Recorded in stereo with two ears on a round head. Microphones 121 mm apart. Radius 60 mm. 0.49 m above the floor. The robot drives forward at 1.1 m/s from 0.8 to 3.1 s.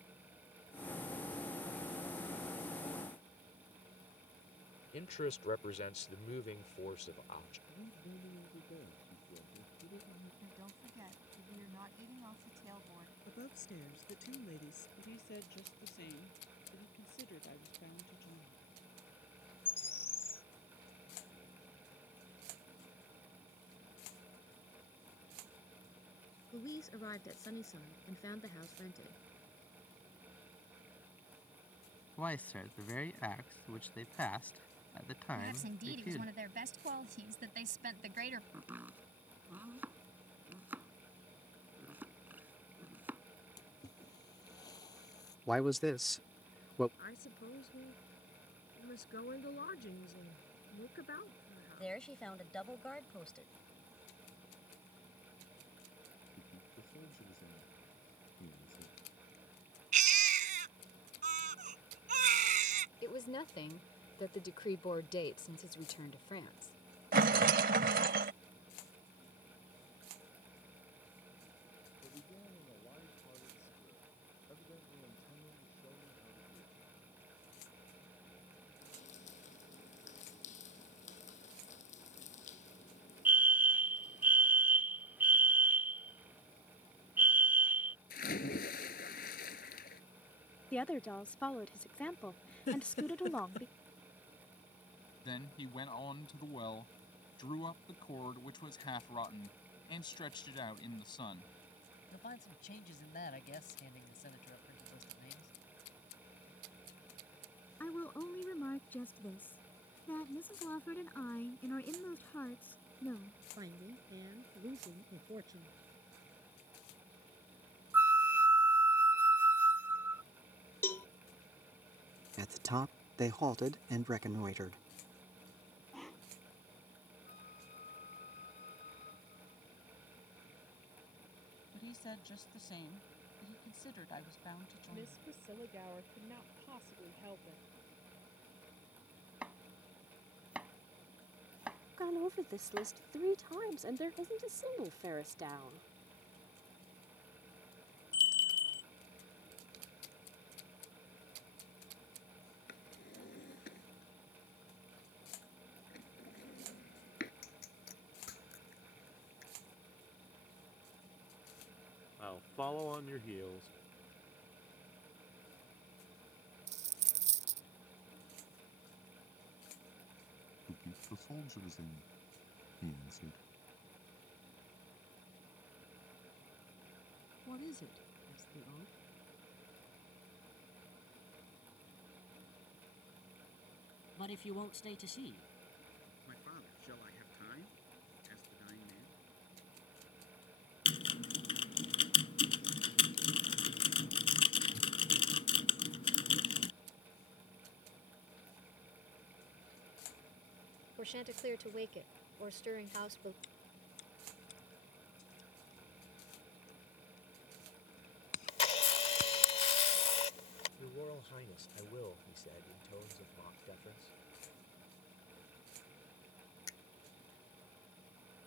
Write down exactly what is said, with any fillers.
Interest represents the moving force of object. And don't forget, we are not getting off the tailboard. Above stairs, the two ladies. But he said just the same that he considered I was bound to join. Louise arrived at Sunnyside and found the house rented. Why, sir, the very acts which they passed at the time. Perhaps indeed it was one of their best qualities that they spent the greater. Why was this? Well, I suppose we must go into lodgings and look about for the house. There she found a double guard posted. It was nothing that the decree bore date since his return to France. The other dolls followed his example and scooted along. Be- then he went on to the well, drew up the cord which was half rotten, and stretched it out in the sun. You'll find some changes in that, I guess, handing the senator a printed list of names. I will only remark just this, that Missus Lawford and I, in our inmost hearts, know finding and losing a fortune. At the top, they halted and reconnoitered. But he said just the same, that he considered I was bound to join. Miss Priscilla Gower could not possibly help it. I've gone over this list three times, and there isn't a single Ferris down. I'll follow on your heels. The soldier is in, he answered. What is it? asked the aunt. But if you won't stay to see? My father, shall I have time? asked the dying man. For Chanticleer to wake it, or a stirring house will... Your Royal Highness, I will, he said, in tones of mock deference.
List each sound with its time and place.
4.9 s a man speaking: 50° left (ahead or behind)
7.7 s a man speaking: 60° left (ahead or behind)
10.4 s a woman speaking: 20° right (ahead or behind)
13.3 s a woman speaking: 60° left (ahead or behind)
15.0 s a woman speaking: 85° left
19.6 s a bird: 15° left (ahead or behind)
26.5 s a woman speaking: 25° left (ahead or behind)
32.2 s a man speaking: 10° left (ahead or behind)
35.4 s a woman speaking: 65° right (ahead or behind)
38.5 s chopping: 15° right (ahead or behind)
43.6 s a splash: 30° left (ahead or behind)
45.5 s a man speaking: centre (ahead or behind)
47.0 s a woman speaking: 80° left
51.8 s a woman speaking: 5° left (ahead or behind)
56.4 s a man speaking: 75° left (ahead or behind)
59.9 s a baby crying: 60° right (ahead or behind)
63.0 s a woman speaking: 35° left (ahead or behind)
67.1 s a rattle: 70° right (ahead or behind)
72.0 s a man speaking: 20° left (ahead or behind)
78.8 s dripping: 55° left (ahead or behind)
83.2 s a fire alarm: 15° right (ahead or behind)
88.1 s a splash: 75° left (ahead or behind)
90.7 s a woman speaking: 10° left (ahead or behind)
92.7 s a giggle: 55° left (ahead or behind)
95.2 s a man speaking: 35° left (ahead or behind)
102.1 s a man speaking: 65° left (ahead or behind)
107.8 s a woman speaking: 15° left (ahead or behind)
113.6 s a woman speaking: 25° right (ahead or behind)
117.9 s a flute: 15° right (ahead or behind)
120.8 s a cowbell: 20° left (ahead or behind)
122.4 s a man speaking: 25° right (ahead or behind)
125.9 s a whoosh: centre (ahead or behind)
127.2 s a flute: 55° left (ahead or behind)
131.7 s a woman speaking: 30° left (ahead or behind)
134.9 s a woman speaking: 20° right (ahead or behind)
139.4 s chopping: 10° right (ahead or behind)
142.0 s a woman speaking: 25° right (ahead or behind)
148.1 s a bell: 30° left (ahead or behind)
152.7 s a drawer: 80° left
157.4 s a pop: 85° left
162.2 s a man speaking: 10° left (ahead or behind)
166.7 s a dropped coin: 55° right (ahead or behind)
170.7 s a man speaking: 25° left (ahead or behind)
177.5 s a woman speaking: 35° left (ahead or behind)
184.2 s a man speaking: 45° left (ahead or behind)
186.3 s a man speaking: 80° left
190.8 s typing on a keyboard: 40° left (ahead or behind)
201.0 s a woman speaking: 55° right (ahead or behind)
203.4 s chewing: 65° left (ahead or behind)
208.5 s a camera shutter: 45° left (ahead or behind)
210.8 s a man speaking: 45° left (ahead or behind)
216.7 s a finger snap: 25° left (ahead or behind)